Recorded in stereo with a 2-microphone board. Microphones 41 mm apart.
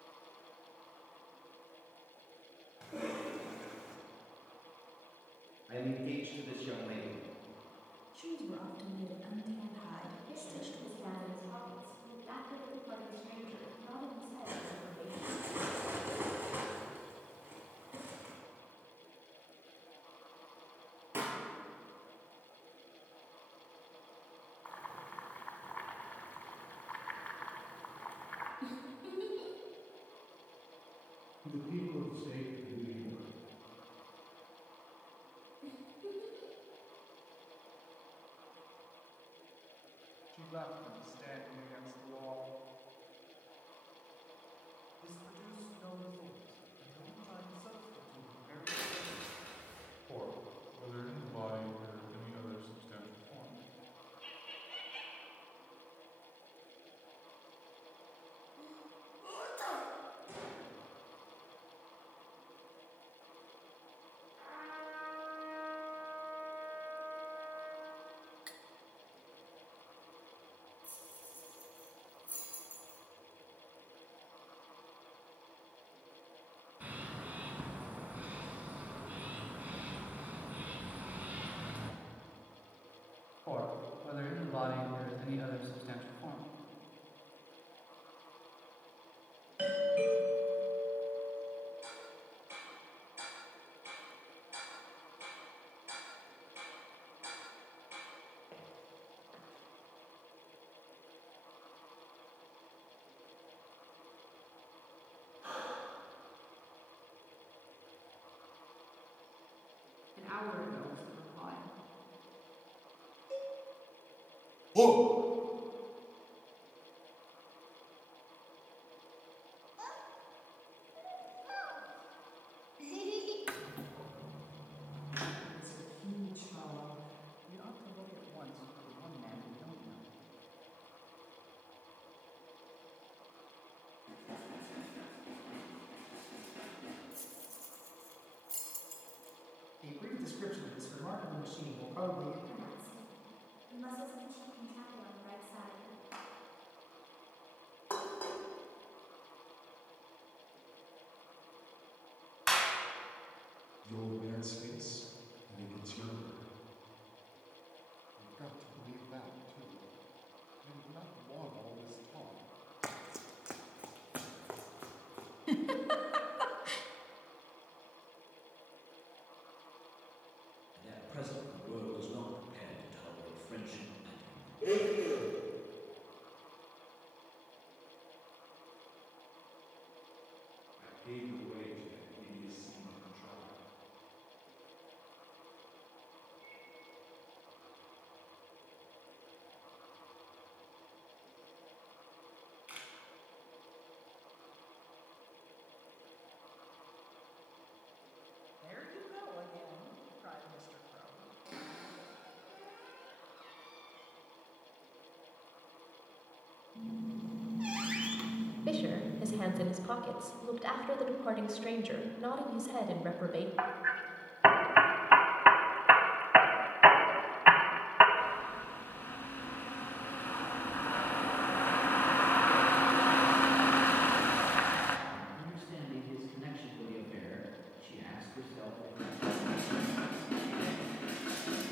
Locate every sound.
2.8 s a cough: 15° right (ahead or behind), 2 m
5.7 s a man speaking: 65° right (ahead or behind), 3 m
8.1 s a woman speaking: 5° right (ahead or behind), 2.5 m
10.3 s a woman speaking: 60° right (ahead or behind), 3 m
14.4 s cutlery clinking: 65° right (ahead or behind), 1.6 m
21.1 s a pop: 80° right, 2 m
24.6 s boiling: 40° left (ahead or behind), 1.0 m
28.6 s a giggle: 30° right (ahead or behind), 2.5 m
31.4 s a man speaking: 75° right (ahead or behind), 4 m
35.6 s a giggle: 60° right (ahead or behind), 3.5 m
40.3 s a woman speaking: 15° left (ahead or behind), 1.4 m
45.0 s a man speaking: 30° left (ahead or behind), 1.3 m
48.7 s a crack: 30° left (ahead or behind), 3 m
50.1 s a man speaking: 20° left (ahead or behind), 1.5 m
54.2 s laughter: 20° left (ahead or behind), 1.7 m
58.6 s a sneeze: 40° left (ahead or behind), 1.8 m
60.3 s a gunshot: 65° right (ahead or behind), 4 m
64.4 s a trumpet: 75° right (ahead or behind), 2 m
68.5 s cutlery clinking: 25° right (ahead or behind), 0.6 m
70.8 s keys jangling: 40° left (ahead or behind), 2.5 m
76.8 s a bird: 45° right (ahead or behind), 1.0 m
83.5 s a man speaking: 40° left (ahead or behind), 1.5 m
89.6 s a doorbell: 40° right (ahead or behind), 2 m
91.8 s ticking: 80° right, 4 m
98.5 s footsteps: 50° right (ahead or behind), 3 m; by 99.6 s 45° right (ahead or behind), 4.5 m
105.4 s breathing: 55° right (ahead or behind), 4 m
110.2 s a woman speaking: 45° right (ahead or behind), 2.5 m
113.3 s a cowbell: 25° right (ahead or behind), 3 m
114.8 s a shout: 5° left (ahead or behind), 1.0 m
119.8 s a child speaking: 30° right (ahead or behind), 1.5 m
123.5 s footsteps: 25° right (ahead or behind), 0.9 m; by 125.3 s 75° right (ahead or behind), 2.5 m
125.4 s a woman speaking: 45° left (ahead or behind), 3 m
127.5 s a man speaking: 15° right (ahead or behind), 1.3 m
134.1 s dishes clattering: 60° right (ahead or behind), 3 m
137.1 s keys jangling: 10° left (ahead or behind), 1.4 m
139.8 s a man speaking: 5° right (ahead or behind), 2 m
142.5 s a woman speaking: 50° right (ahead or behind), 3.5 m
146.1 s crushing: 35° right (ahead or behind), 3 m
147.9 s dishes clattering: 50° left (ahead or behind), 1.2 m
152.5 s a clap: 5° left (ahead or behind), 1.7 m
153.8 s a man speaking: 20° left (ahead or behind), 2 m
158.2 s a man speaking: 30° right (ahead or behind), 1.3 m
162.8 s running footsteps: 5° right (ahead or behind), 0.9 m; by 165.3 s 60° right (ahead or behind), 1.7 m
165.5 s a giggle: 20° left (ahead or behind), 0.6 m
170.8 s a man speaking: centre (ahead or behind), 3.5 m
174.6 s a blender: 40° left (ahead or behind), 2 m
180.8 s a man speaking: centre (ahead or behind), 3.5 m
186.4 s a microwave: 65° right (ahead or behind), 3 m
192.7 s a camera shutter: 45° right (ahead or behind), 1.6 m
198.6 s a woman speaking: 15° right (ahead or behind), 1.1 m
201.4 s a cupboard door: 20° right (ahead or behind), 1.9 m
206.8 s a squeak: 25° right (ahead or behind), 0.8 m
208.7 s a woman speaking: 15° right (ahead or behind), 1.0 m
213.6 s hammering: 65° right (ahead or behind), 0.5 m
218.2 s a bird: 65° left (ahead or behind), 0.7 m
225.1 s a man speaking: 30° right (ahead or behind), 3 m
229.0 s dishes clattering: 35° left (ahead or behind), 2 m